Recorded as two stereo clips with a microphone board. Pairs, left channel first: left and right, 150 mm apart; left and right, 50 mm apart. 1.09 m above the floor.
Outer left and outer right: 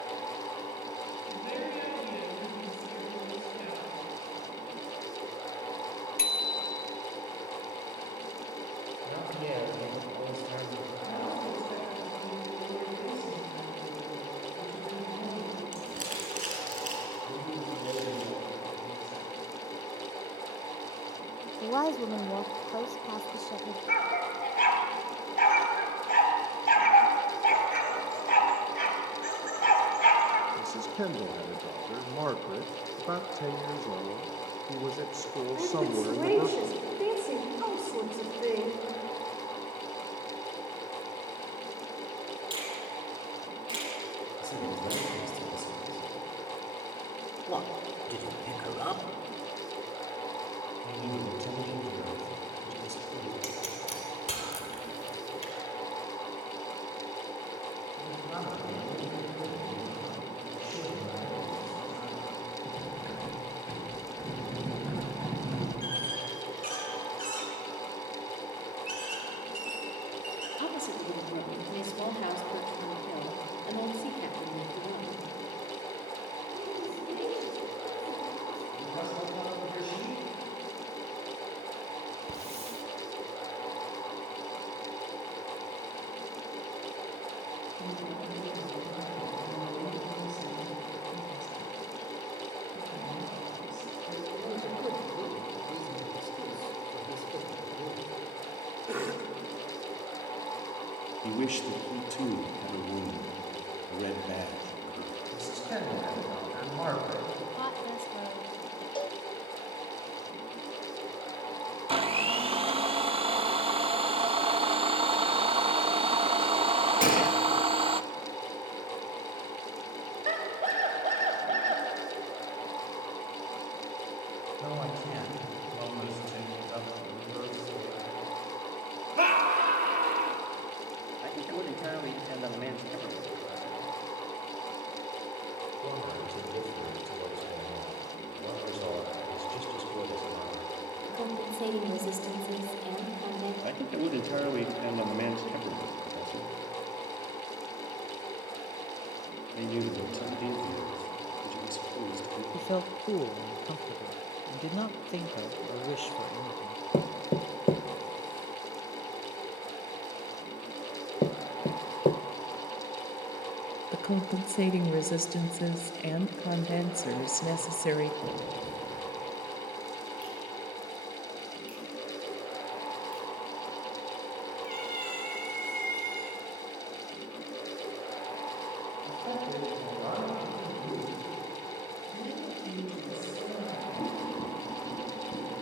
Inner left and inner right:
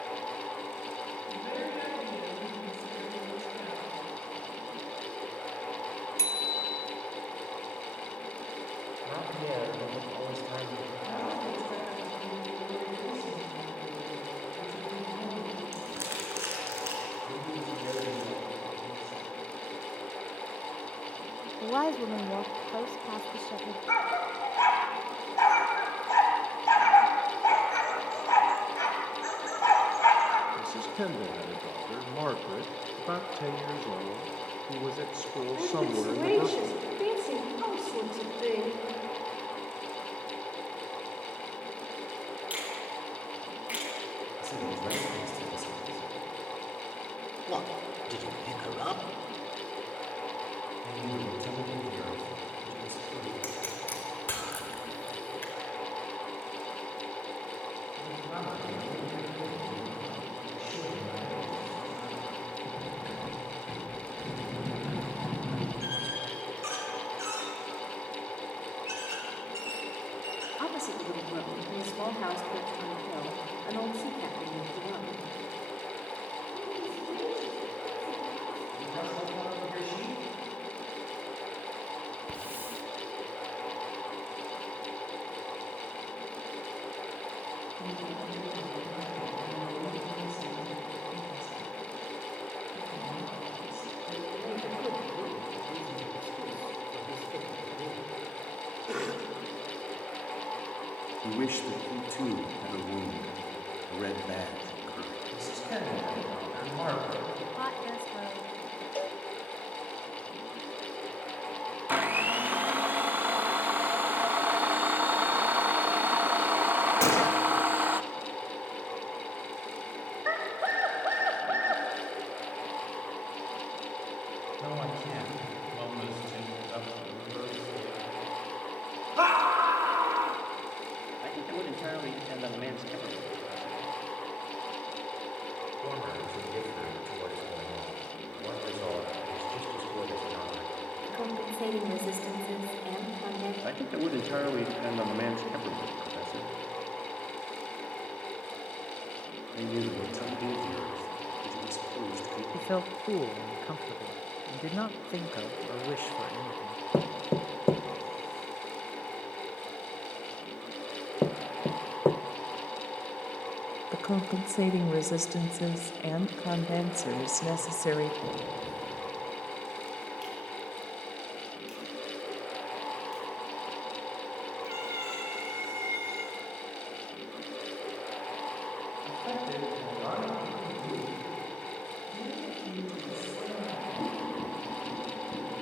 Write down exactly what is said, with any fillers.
The wise woman walked close past the shepherd. Missus Kendall had a daughter, Margaret, about ten years old, who was at school somewhere in the nursery. Fancy all sorts of things. What? Did you pick her up? Opposite the little road, in a small house perched on a hill, an old sea captain lived alone. He wished that he too had a wound, a red badge. Missus Kendall had a daughter, Margaret. Hot air road. No, I can't. Well, Miss Jenkins up to the road. I think that would entirely depend on the man's temperament. One is indifferent to what is going on. One result is just as good as another. Compensating resistances and conduct. I think that would entirely depend on the man's temperament, Professor. He knew that some behaviors which he supposed to be. He felt cool and comfortable, and did not think of or wish for anything. Compensating resistances and condensers necessary.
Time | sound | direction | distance
1.3 | a woman speaking | 75° left (ahead or behind) | 6.5 m
6.2 | a bicycle bell | 90° left | 2 m
9.1 | a man speaking | 85° right | 4 m
11.0 | a woman speaking | 65° left (ahead or behind) | 8 m
15.7 | crumpling | 60° right (ahead or behind) | 6 m
17.2 | a man speaking | 60° right (ahead or behind) | 7 m
21.6 | a woman speaking | 25° left (ahead or behind) | 0.5 m
23.9 | a dog barking | 80° left | 3.5 m
30.6 | a man speaking | 20° right (ahead or behind) | 1.1 m
35.5 | a woman speaking | 15° right (ahead or behind) | 4 m
42.5 | a finger snap | 30° right (ahead or behind) | 9 m
44.4 | a man speaking | 65° left (ahead or behind) | 4.5 m
47.5 | a man speaking | 15° left (ahead or behind) | 2.5 m
50.8 | a man speaking | 45° right (ahead or behind) | 4.5 m
53.4 | a pop | 45° left (ahead or behind) | 4 m
58.0 | a man speaking | 10° left (ahead or behind) | 6.5 m
62.6 | cutlery clinking | 15° right (ahead or behind) | 5.5 m
65.8 | a squeak | 70° right (ahead or behind) | 7.5 m
70.6 | a woman speaking | 65° left (ahead or behind) | 3 m
76.5 | a woman speaking | 45° right (ahead or behind) | 8.5 m
78.7 | a man speaking | 30° left (ahead or behind) | 8 m
82.3 | a hiss | 45° right (ahead or behind) | 1.9 m
87.8 | a woman speaking | 55° left (ahead or behind) | 7 m
94.3 | a man speaking | 30° right (ahead or behind) | 4.5 m
98.9 | a cough | 15° right (ahead or behind) | 2.5 m
101.2 | a man speaking | 50° left (ahead or behind) | 2.5 m
105.3 | a man speaking | centre (ahead or behind) | 6.5 m
107.6 | a woman speaking | 35° left (ahead or behind) | 1.7 m
109.0 | a cowbell | 35° left (ahead or behind) | 0.7 m
111.9 | a blender | 40° right (ahead or behind) | 0.6 m
117.0 | a gunshot | 70° left (ahead or behind) | 1.2 m
120.3 | a scream | 55° right (ahead or behind) | 5.5 m
124.6 | a man speaking | 20° right (ahead or behind) | 5.5 m
129.2 | a scream | 80° right | 2.5 m
131.2 | a man speaking | 15° right (ahead or behind) | 2.5 m
135.8 | a man speaking | 45° right (ahead or behind) | 5 m
141.0 | a woman speaking | 35° right (ahead or behind) | 2.5 m
143.6 | a man speaking | 55° right (ahead or behind) | 2 m
149.6 | a man speaking | 65° left (ahead or behind) | 2 m
152.5 | a man speaking | 45° left (ahead or behind) | 0.7 m
156.9 | knocking | 65° left (ahead or behind) | 0.5 m
163.9 | a woman speaking | 75° left (ahead or behind) | 1.0 m
168.2 | a finger snap | 10° right (ahead or behind) | 8.5 m
174.6 | a cat meowing | 70° right (ahead or behind) | 4.5 m
179.1 | a man speaking | 40° right (ahead or behind) | 7 m
182.1 | a woman speaking | 60° left (ahead or behind) | 8 m
183.9 | tapping | 80° left | 8 m